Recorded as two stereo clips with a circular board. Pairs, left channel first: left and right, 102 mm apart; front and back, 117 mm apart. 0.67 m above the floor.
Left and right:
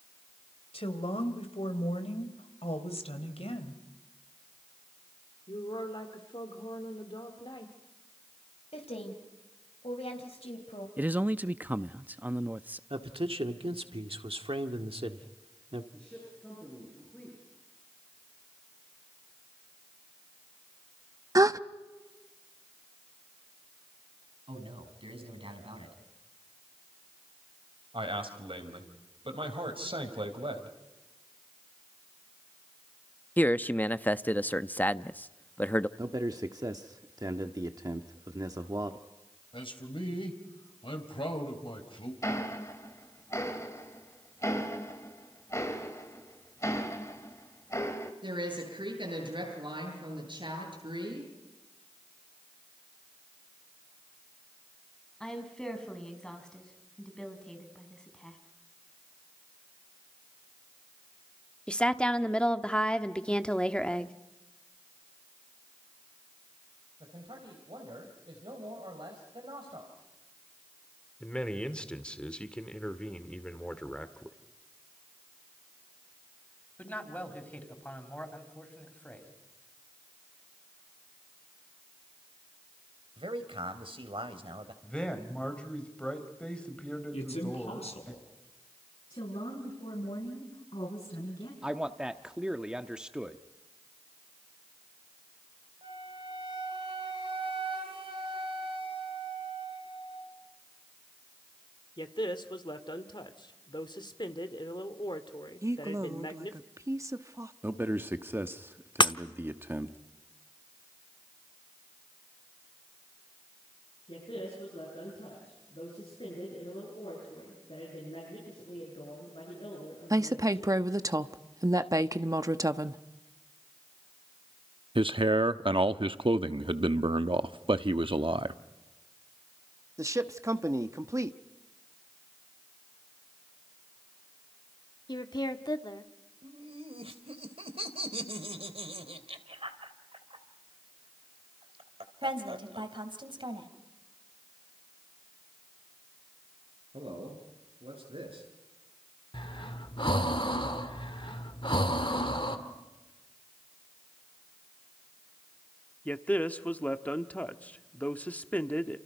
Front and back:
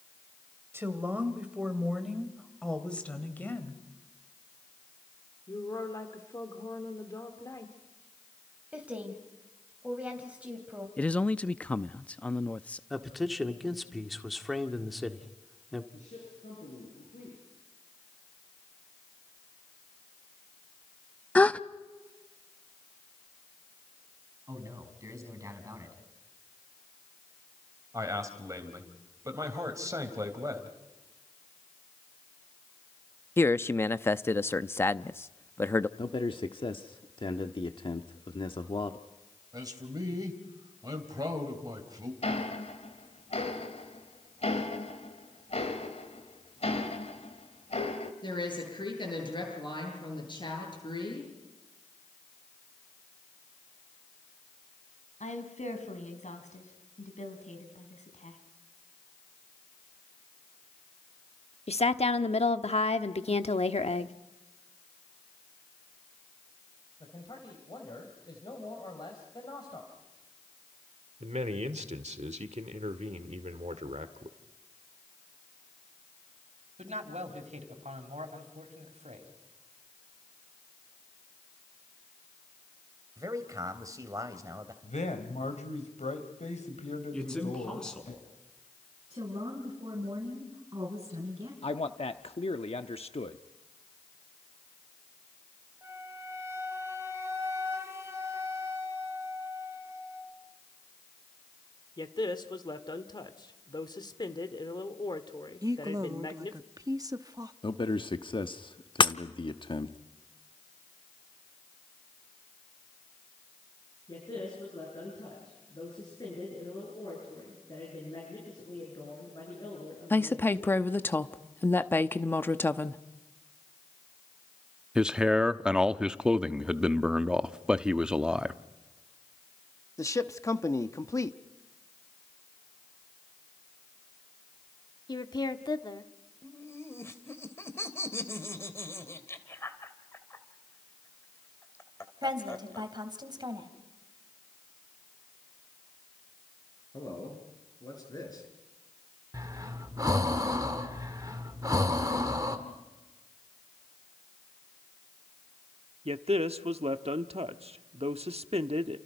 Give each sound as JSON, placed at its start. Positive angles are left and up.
{"t": 0.7, "sound": "a woman speaking", "azimuth_deg": 110, "distance_m": 3.0}
{"t": 5.5, "sound": "a woman speaking", "azimuth_deg": 60, "distance_m": 2.0}
{"t": 8.7, "sound": "a woman speaking", "azimuth_deg": 100, "distance_m": 3.0}
{"t": 11.0, "sound": "a man speaking", "azimuth_deg": -55, "distance_m": 0.5}
{"t": 12.9, "sound": "a man speaking", "azimuth_deg": -90, "distance_m": 1.7}
{"t": 15.9, "sound": "a man speaking", "azimuth_deg": 10, "distance_m": 9.0}
{"t": 21.4, "sound": "a gasp", "azimuth_deg": -70, "distance_m": 0.6}
{"t": 24.5, "sound": "a man speaking", "azimuth_deg": -115, "distance_m": 6.5}
{"t": 27.9, "sound": "a man speaking", "azimuth_deg": -120, "distance_m": 3.5}
{"t": 33.4, "sound": "a man speaking", "azimuth_deg": 40, "distance_m": 0.6}
{"t": 36.0, "sound": "a man speaking", "azimuth_deg": -40, "distance_m": 1.0}
{"t": 39.5, "sound": "a man speaking", "azimuth_deg": 125, "distance_m": 3.5}
{"t": 42.2, "sound": "ticking", "azimuth_deg": 30, "distance_m": 2.5}
{"t": 48.2, "sound": "a woman speaking", "azimuth_deg": -50, "distance_m": 10.0}
{"t": 55.2, "sound": "a woman speaking", "azimuth_deg": 5, "distance_m": 4.5}
{"t": 61.7, "sound": "a woman speaking", "azimuth_deg": 10, "distance_m": 1.2}
{"t": 67.0, "sound": "a man speaking", "azimuth_deg": -55, "distance_m": 4.5}
{"t": 71.2, "sound": "a man speaking", "azimuth_deg": 170, "distance_m": 1.7}
{"t": 76.8, "sound": "a man speaking", "azimuth_deg": 165, "distance_m": 4.0}
{"t": 83.2, "sound": "a man speaking", "azimuth_deg": -120, "distance_m": 2.5}
{"t": 84.8, "sound": "a man speaking", "azimuth_deg": 10, "distance_m": 3.5}
{"t": 87.1, "sound": "a man speaking", "azimuth_deg": 85, "distance_m": 7.0}
{"t": 89.1, "sound": "a woman speaking", "azimuth_deg": 125, "distance_m": 6.0}
{"t": 91.6, "sound": "a man speaking", "azimuth_deg": -10, "distance_m": 0.9}
{"t": 95.8, "sound": "a flute", "azimuth_deg": -115, "distance_m": 2.5}
{"t": 102.0, "sound": "a man speaking", "azimuth_deg": 50, "distance_m": 1.8}
{"t": 105.6, "sound": "a woman speaking", "azimuth_deg": -135, "distance_m": 1.0}
{"t": 107.6, "sound": "a man speaking", "azimuth_deg": -25, "distance_m": 1.1}
{"t": 109.0, "sound": "breaking glass", "azimuth_deg": 50, "distance_m": 0.8}
{"t": 114.1, "sound": "a man speaking", "azimuth_deg": 55, "distance_m": 9.5}
{"t": 120.1, "sound": "a woman speaking", "azimuth_deg": -60, "distance_m": 0.9}
{"t": 125.0, "sound": "a man speaking", "azimuth_deg": -100, "distance_m": 0.8}
{"t": 130.0, "sound": "a man speaking", "azimuth_deg": -45, "distance_m": 1.0}
{"t": 135.1, "sound": "a woman speaking", "azimuth_deg": 50, "distance_m": 1.4}
{"t": 136.4, "sound": "laughter", "azimuth_deg": -70, "distance_m": 2.5}
{"t": 142.2, "sound": "a woman speaking", "azimuth_deg": -125, "distance_m": 3.0}
{"t": 146.9, "sound": "a man speaking", "azimuth_deg": -60, "distance_m": 8.0}
{"t": 149.3, "sound": "breathing", "azimuth_deg": 120, "distance_m": 1.7}
{"t": 156.1, "sound": "a man speaking", "azimuth_deg": 165, "distance_m": 1.1}